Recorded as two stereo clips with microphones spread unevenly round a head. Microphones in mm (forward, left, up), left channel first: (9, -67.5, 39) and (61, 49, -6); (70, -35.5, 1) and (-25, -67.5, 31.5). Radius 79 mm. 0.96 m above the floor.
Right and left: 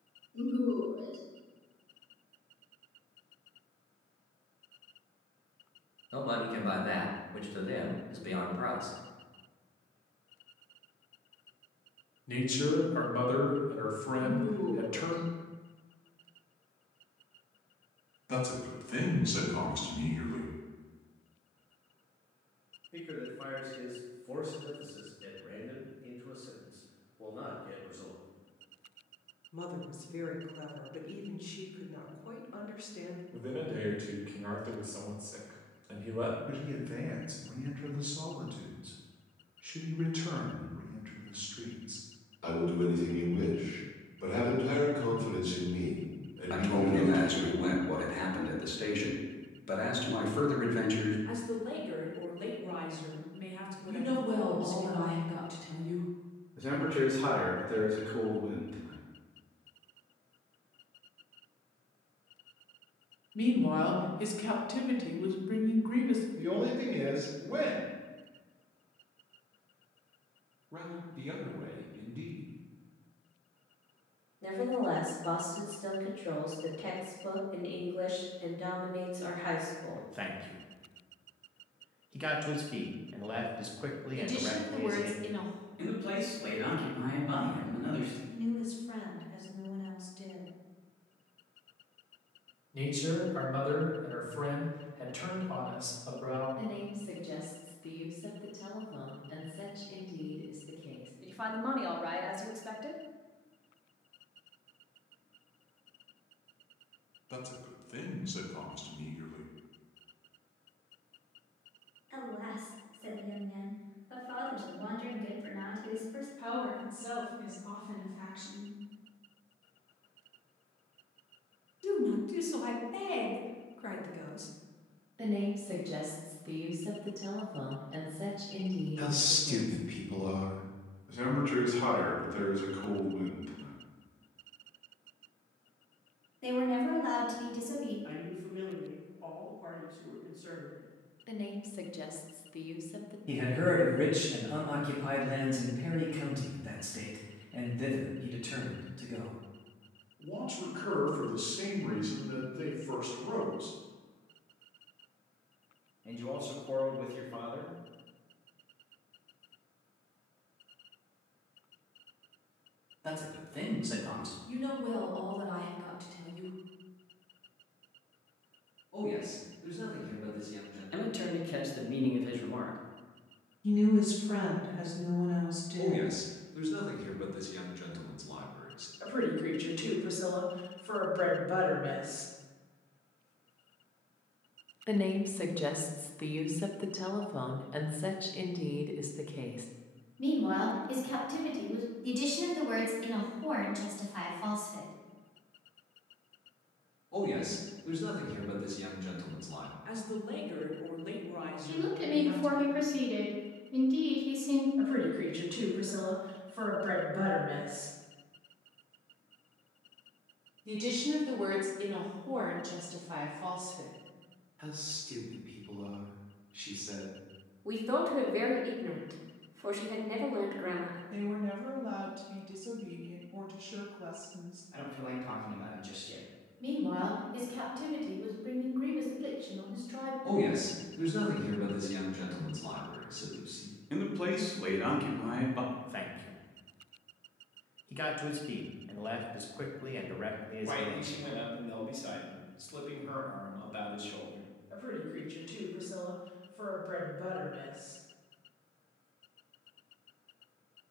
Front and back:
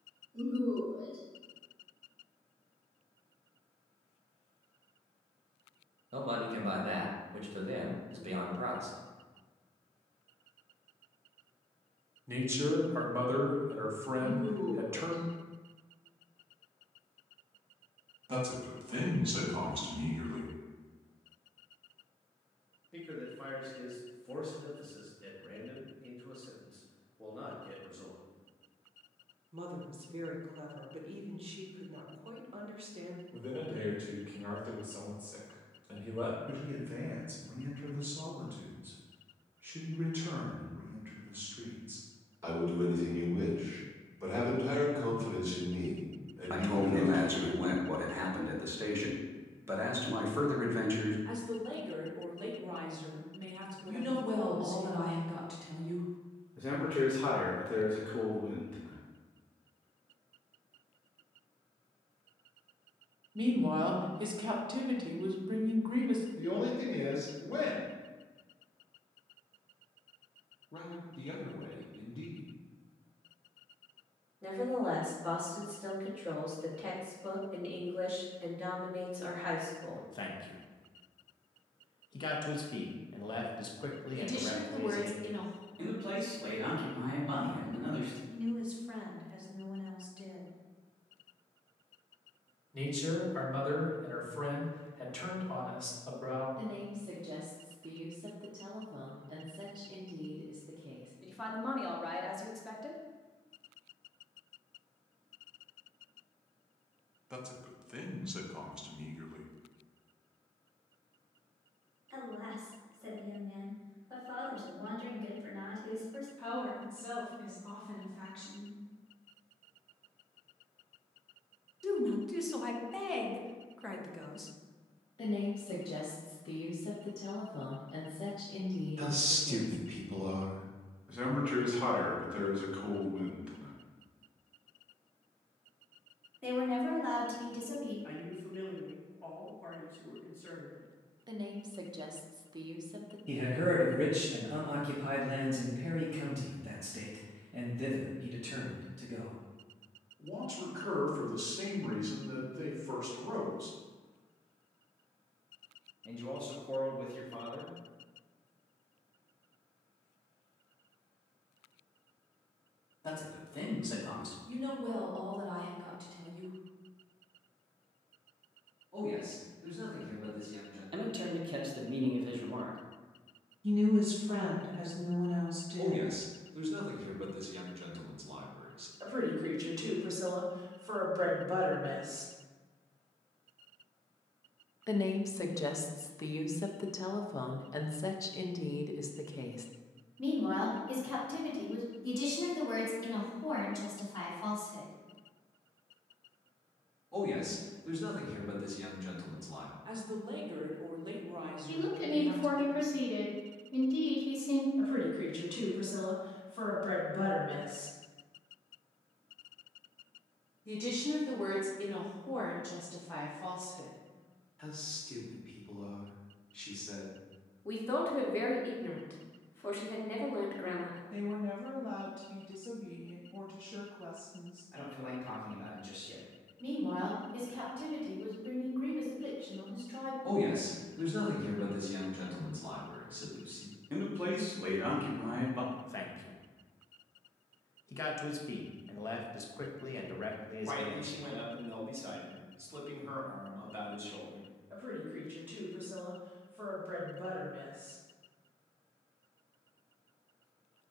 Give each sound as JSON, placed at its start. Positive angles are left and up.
{"t": 0.3, "sound": "a woman speaking", "azimuth_deg": -120, "distance_m": 1.9}
{"t": 6.1, "sound": "a man speaking", "azimuth_deg": -145, "distance_m": 0.7}
{"t": 12.3, "sound": "a man speaking", "azimuth_deg": -90, "distance_m": 0.9}
{"t": 14.2, "sound": "a woman speaking", "azimuth_deg": -100, "distance_m": 1.1}
{"t": 18.3, "sound": "a man speaking", "azimuth_deg": -125, "distance_m": 1.3}
{"t": 22.9, "sound": "a man speaking", "azimuth_deg": -25, "distance_m": 0.9}
{"t": 29.5, "sound": "a woman speaking", "azimuth_deg": -135, "distance_m": 0.7}
{"t": 33.3, "sound": "a man speaking", "azimuth_deg": 105, "distance_m": 0.9}
{"t": 36.5, "sound": "a man speaking", "azimuth_deg": 115, "distance_m": 0.7}
{"t": 42.4, "sound": "a man speaking", "azimuth_deg": -100, "distance_m": 2.0}
{"t": 46.5, "sound": "a man speaking", "azimuth_deg": -90, "distance_m": 1.0}
{"t": 51.2, "sound": "a woman speaking", "azimuth_deg": -105, "distance_m": 1.1}
{"t": 53.9, "sound": "a woman speaking", "azimuth_deg": -70, "distance_m": 1.7}
{"t": 56.6, "sound": "a man speaking", "azimuth_deg": -35, "distance_m": 1.0}
{"t": 63.4, "sound": "a woman speaking", "azimuth_deg": -115, "distance_m": 0.7}
{"t": 66.4, "sound": "a woman speaking", "azimuth_deg": 30, "distance_m": 1.0}
{"t": 70.7, "sound": "a man speaking", "azimuth_deg": 10, "distance_m": 0.6}
{"t": 74.4, "sound": "a woman speaking", "azimuth_deg": -80, "distance_m": 1.8}
{"t": 80.0, "sound": "a man speaking", "azimuth_deg": -5, "distance_m": 0.6}
{"t": 84.1, "sound": "a woman speaking", "azimuth_deg": -20, "distance_m": 0.9}
{"t": 85.8, "sound": "a man speaking", "azimuth_deg": -115, "distance_m": 1.6}
{"t": 88.3, "sound": "a woman speaking", "azimuth_deg": -70, "distance_m": 1.1}
{"t": 92.7, "sound": "a man speaking", "azimuth_deg": -60, "distance_m": 1.7}
{"t": 96.6, "sound": "a woman speaking", "azimuth_deg": -110, "distance_m": 0.6}
{"t": 101.2, "sound": "a woman speaking", "azimuth_deg": 65, "distance_m": 0.6}
{"t": 107.3, "sound": "a man speaking", "azimuth_deg": -70, "distance_m": 0.7}
{"t": 112.1, "sound": "a woman speaking", "azimuth_deg": -100, "distance_m": 1.8}
{"t": 116.4, "sound": "a woman speaking", "azimuth_deg": -55, "distance_m": 1.4}
{"t": 121.8, "sound": "a woman speaking", "azimuth_deg": -65, "distance_m": 0.8}
{"t": 125.2, "sound": "a woman speaking", "azimuth_deg": 30, "distance_m": 1.0}
{"t": 129.0, "sound": "a man speaking", "azimuth_deg": -155, "distance_m": 0.7}
{"t": 131.1, "sound": "a man speaking", "azimuth_deg": -80, "distance_m": 1.3}
{"t": 136.4, "sound": "a woman speaking", "azimuth_deg": -85, "distance_m": 1.8}
{"t": 138.0, "sound": "a man speaking", "azimuth_deg": -45, "distance_m": 1.6}
{"t": 141.3, "sound": "a woman speaking", "azimuth_deg": -110, "distance_m": 0.5}
{"t": 143.3, "sound": "a man speaking", "azimuth_deg": 155, "distance_m": 0.6}
{"t": 150.2, "sound": "a man speaking", "azimuth_deg": -100, "distance_m": 1.6}
{"t": 156.1, "sound": "a man speaking", "azimuth_deg": -20, "distance_m": 0.6}
{"t": 163.0, "sound": "a man speaking", "azimuth_deg": -10, "distance_m": 1.2}
{"t": 164.4, "sound": "a woman speaking", "azimuth_deg": -120, "distance_m": 1.4}
{"t": 168.9, "sound": "a man speaking", "azimuth_deg": -80, "distance_m": 1.6}
{"t": 170.9, "sound": "a man speaking", "azimuth_deg": -115, "distance_m": 0.6}
{"t": 173.6, "sound": "a woman speaking", "azimuth_deg": -145, "distance_m": 1.1}
{"t": 175.8, "sound": "a man speaking", "azimuth_deg": -135, "distance_m": 0.8}
{"t": 179.0, "sound": "a woman speaking", "azimuth_deg": -105, "distance_m": 1.1}
{"t": 184.9, "sound": "a woman speaking", "azimuth_deg": -30, "distance_m": 0.6}
{"t": 190.2, "sound": "a woman speaking", "azimuth_deg": -85, "distance_m": 1.8}
{"t": 192.0, "sound": "a woman speaking", "azimuth_deg": -20, "distance_m": 1.6}
{"t": 197.1, "sound": "a man speaking", "azimuth_deg": -60, "distance_m": 1.7}
{"t": 199.8, "sound": "a woman speaking", "azimuth_deg": -115, "distance_m": 0.8}
{"t": 201.7, "sound": "a woman speaking", "azimuth_deg": -15, "distance_m": 1.1}
{"t": 204.8, "sound": "a woman speaking", "azimuth_deg": -5, "distance_m": 1.5}
{"t": 210.7, "sound": "a woman speaking", "azimuth_deg": 75, "distance_m": 0.9}
{"t": 214.6, "sound": "a man speaking", "azimuth_deg": 55, "distance_m": 0.8}
{"t": 217.7, "sound": "a woman speaking", "azimuth_deg": 50, "distance_m": 0.6}
{"t": 221.1, "sound": "a woman speaking", "azimuth_deg": 105, "distance_m": 0.9}
{"t": 224.7, "sound": "a man speaking", "azimuth_deg": -75, "distance_m": 1.9}
{"t": 226.6, "sound": "a woman speaking", "azimuth_deg": 115, "distance_m": 0.7}
{"t": 230.2, "sound": "a man speaking", "azimuth_deg": -85, "distance_m": 1.5}
{"t": 233.9, "sound": "a man speaking", "azimuth_deg": 115, "distance_m": 0.7}
{"t": 235.7, "sound": "a man speaking", "azimuth_deg": -30, "distance_m": 0.7}
{"t": 240.6, "sound": "a man speaking", "azimuth_deg": -90, "distance_m": 1.2}
{"t": 244.7, "sound": "a woman speaking", "azimuth_deg": -85, "distance_m": 1.3}